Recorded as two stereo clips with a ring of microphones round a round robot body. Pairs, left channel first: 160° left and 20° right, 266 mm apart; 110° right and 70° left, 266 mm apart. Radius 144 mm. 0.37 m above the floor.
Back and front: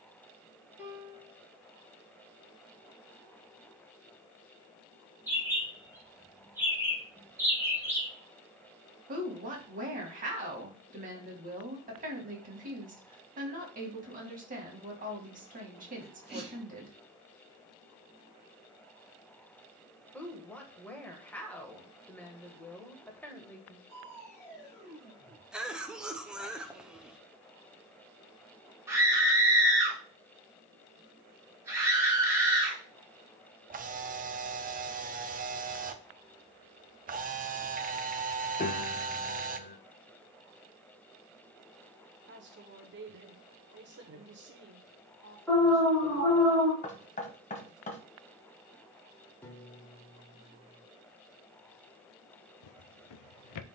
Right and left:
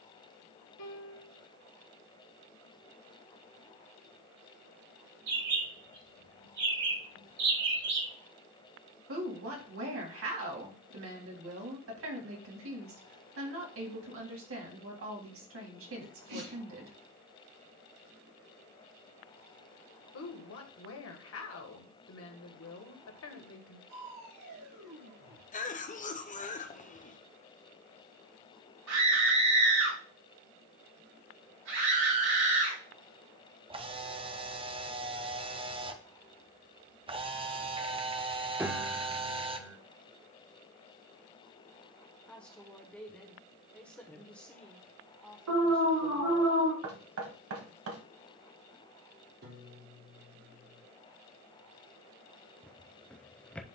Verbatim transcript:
Who, what, where, how? Demanded Will, apparently confused, and not able to understand what all these strange hints portended. Who, what, where, how? Demanded Will, apparently confused.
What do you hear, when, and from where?
0.8 s a piano: 105° right, 3 m
5.3 s a bird: 60° left, 4 m
9.1 s a woman speaking: 35° left, 2.5 m
16.0 s a sneeze: 65° left, 4 m
20.1 s a woman speaking: 120° right, 1.7 m
23.9 s crushing: 75° left, 5 m
25.5 s a cough: 105° right, 1.0 m
28.9 s a scream: 60° left, 5.5 m
33.7 s a camera shutter: 10° left, 0.8 m
38.6 s a piano: 145° left, 0.7 m
42.3 s a woman speaking: 30° right, 1.3 m
45.5 s an alarm: 70° left, 5.5 m
46.8 s knocking: 95° left, 1.5 m
49.4 s a piano: 80° left, 1.7 m
52.6 s a drawer: 160° left, 0.6 m